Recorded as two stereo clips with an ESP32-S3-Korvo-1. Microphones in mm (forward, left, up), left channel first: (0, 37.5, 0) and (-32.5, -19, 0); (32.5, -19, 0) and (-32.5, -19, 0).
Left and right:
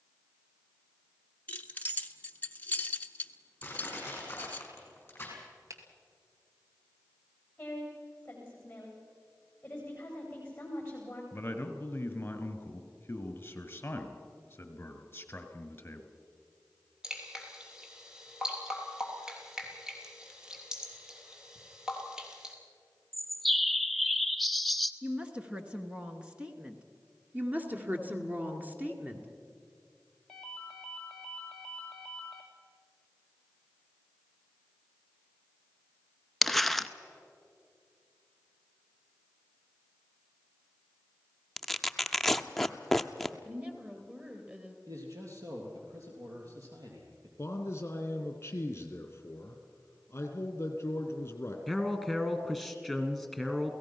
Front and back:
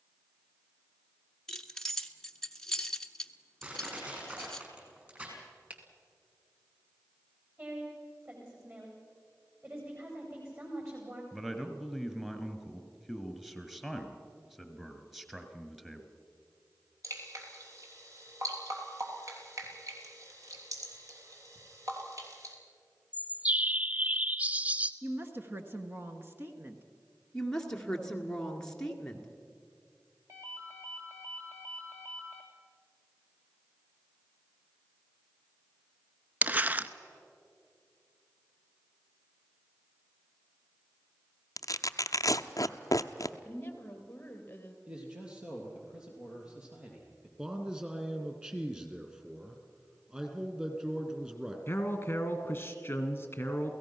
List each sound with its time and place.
1.5 s keys jangling: 70° left, 0.9 m
3.6 s crushing: 120° left, 6 m
5.7 s a finger snap: 120° right, 2 m
7.6 s a woman speaking: 130° left, 8.5 m
11.3 s a man speaking: 95° left, 1.8 m
17.0 s dripping: 160° left, 3.5 m
23.1 s a bird: 145° left, 0.6 m
25.0 s a woman speaking: 175° right, 1.5 m
27.3 s a woman speaking: 75° right, 2 m
30.3 s a ringtone: 140° left, 3 m
36.4 s crumpling: 145° left, 0.6 m
41.6 s tearing paper: 25° right, 0.6 m
43.5 s a woman speaking: 60° right, 2.5 m
44.9 s a man speaking: 110° right, 3.5 m
47.4 s a man speaking: 105° left, 3 m
51.7 s a man speaking: 35° right, 2 m